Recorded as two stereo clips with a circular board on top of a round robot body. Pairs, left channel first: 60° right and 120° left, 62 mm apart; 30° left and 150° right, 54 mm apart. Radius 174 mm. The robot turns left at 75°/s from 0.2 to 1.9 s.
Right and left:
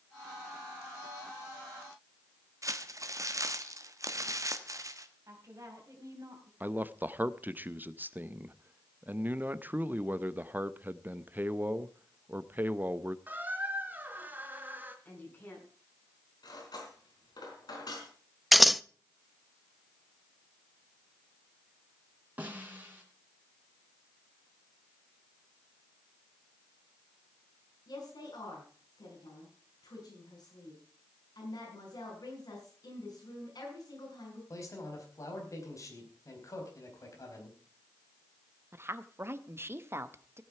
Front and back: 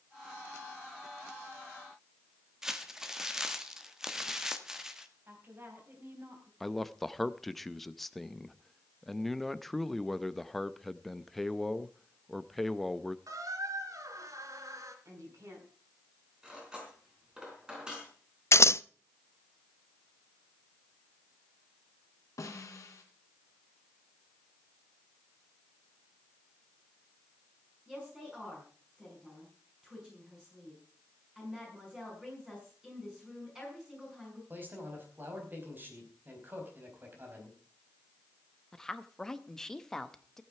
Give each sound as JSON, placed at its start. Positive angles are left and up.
{"t": 2.6, "sound": "crumpling", "azimuth_deg": 130, "distance_m": 1.5}
{"t": 5.3, "sound": "a woman speaking", "azimuth_deg": 160, "distance_m": 4.5}
{"t": 6.6, "sound": "a man speaking", "azimuth_deg": 110, "distance_m": 0.9}
{"t": 13.3, "sound": "a squeak", "azimuth_deg": -175, "distance_m": 1.2}
{"t": 15.1, "sound": "a woman speaking", "azimuth_deg": -125, "distance_m": 7.5}
{"t": 16.4, "sound": "cutlery clinking", "azimuth_deg": -75, "distance_m": 4.0}
{"t": 18.5, "sound": "scissors", "azimuth_deg": 30, "distance_m": 0.5}
{"t": 22.4, "sound": "a snare drum", "azimuth_deg": 55, "distance_m": 2.5}
{"t": 27.9, "sound": "a woman speaking", "azimuth_deg": -75, "distance_m": 6.5}
{"t": 34.5, "sound": "a man speaking", "azimuth_deg": -100, "distance_m": 4.5}
{"t": 38.7, "sound": "a woman speaking", "azimuth_deg": 105, "distance_m": 1.3}